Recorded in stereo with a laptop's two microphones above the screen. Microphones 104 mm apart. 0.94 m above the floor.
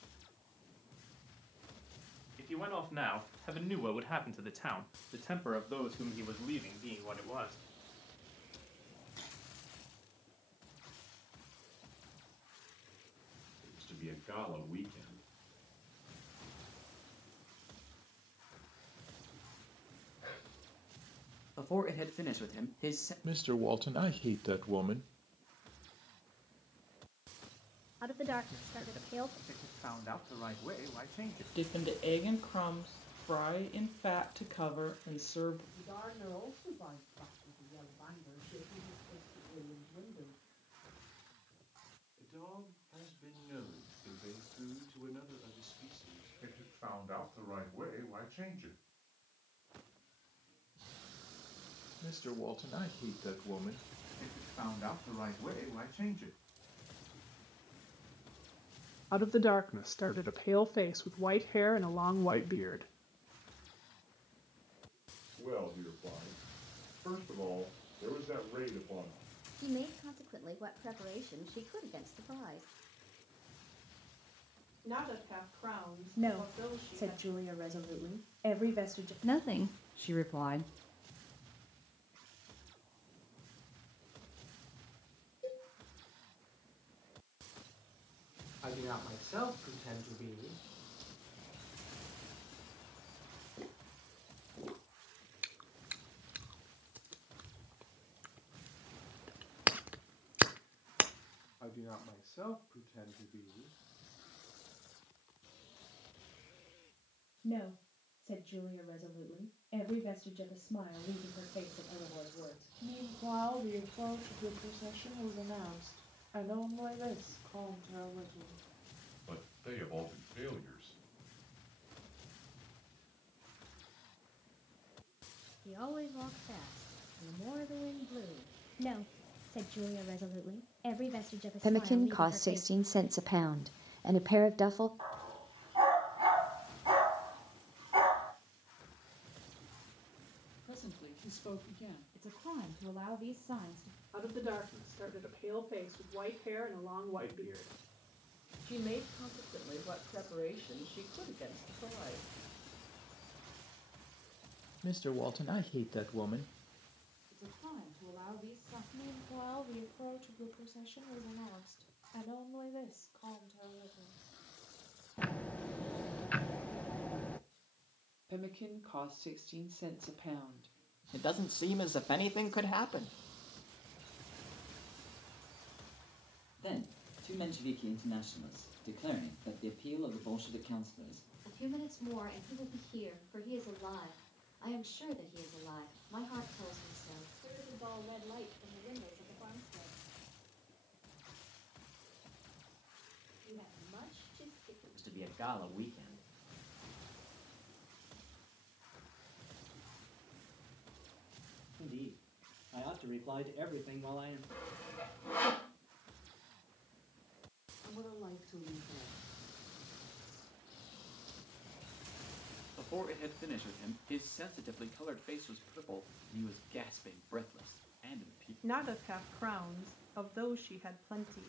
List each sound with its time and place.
2.4 s a man speaking: centre (ahead or behind), 2.5 m; by 7.6 s 5° left (ahead or behind), 3 m
9.2 s a camera shutter: 35° left (ahead or behind), 3.5 m
13.6 s a man speaking: 5° right (ahead or behind), 3.5 m
20.2 s whispering: 45° left (ahead or behind), 4.5 m
21.6 s a man speaking: 25° left (ahead or behind), 1.2 m
23.2 s a man speaking: 60° right (ahead or behind), 0.6 m
28.0 s a woman speaking: 20° right (ahead or behind), 0.6 m
29.5 s a man speaking: 30° left (ahead or behind), 1.6 m
31.6 s a woman speaking: 75° left (ahead or behind), 1.3 m
35.8 s a woman speaking: 45° left (ahead or behind), 4.5 m
42.2 s a man speaking: 5° right (ahead or behind), 3 m
46.4 s a man speaking: 30° right (ahead or behind), 4.5 m
52.0 s a man speaking: 35° left (ahead or behind), 1.2 m
54.2 s a man speaking: 30° left (ahead or behind), 1.9 m
59.1 s a woman speaking: 35° left (ahead or behind), 0.6 m
65.4 s a man speaking: 30° right (ahead or behind), 4.5 m
69.6 s a woman speaking: 35° right (ahead or behind), 0.8 m
74.8 s a woman speaking: 55° right (ahead or behind), 4 m
76.2 s a woman speaking: 30° right (ahead or behind), 1.9 m
79.2 s a woman speaking: 20° left (ahead or behind), 0.6 m
85.4 s a cowbell: 50° left (ahead or behind), 2.5 m
88.6 s a man speaking: 15° right (ahead or behind), 3 m
93.6 s tapping: 5° right (ahead or behind), 2.5 m
95.4 s chewing: 15° right (ahead or behind), 0.6 m
101.6 s a man speaking: 30° left (ahead or behind), 2.0 m
107.4 s a woman speaking: 70° left (ahead or behind), 2.0 m
112.8 s a woman speaking: 35° right (ahead or behind), 1.9 m
119.3 s a man speaking: centre (ahead or behind), 4.5 m
125.7 s a woman speaking: centre (ahead or behind), 1.4 m
128.8 s a woman speaking: 5° left (ahead or behind), 0.8 m
131.6 s a woman speaking: 40° right (ahead or behind), 0.6 m
135.0 s a dog barking: 65° right (ahead or behind), 5.5 m
140.7 s a woman speaking: 70° left (ahead or behind), 1.5 m
142.2 s a woman speaking: 65° right (ahead or behind), 1.1 m
144.1 s a woman speaking: 35° right (ahead or behind), 2.5 m
148.7 s a woman speaking: 20° left (ahead or behind), 2.5 m
154.8 s a man speaking: 45° left (ahead or behind), 0.6 m
157.3 s a woman speaking: 55° right (ahead or behind), 2.5 m
158.9 s a woman speaking: 70° left (ahead or behind), 1.3 m
165.2 s ticking: 15° left (ahead or behind), 0.5 m
168.3 s a woman speaking: 60° right (ahead or behind), 1.3 m
171.1 s a man speaking: 55° left (ahead or behind), 1.0 m
176.6 s a man speaking: 70° left (ahead or behind), 2.5 m
181.4 s a woman speaking: 40° left (ahead or behind), 3 m
187.4 s a woman speaking: 70° right (ahead or behind), 2 m
193.4 s a woman speaking: 75° right (ahead or behind), 5 m
194.8 s a man speaking: 35° right (ahead or behind), 1.5 m
201.8 s a man speaking: 75° right (ahead or behind), 1.9 m
204.5 s sawing: 20° left (ahead or behind), 2.5 m
207.8 s a woman speaking: 40° left (ahead or behind), 2 m
212.8 s a man speaking: 15° left (ahead or behind), 1.9 m
218.6 s a woman speaking: 20° right (ahead or behind), 1.5 m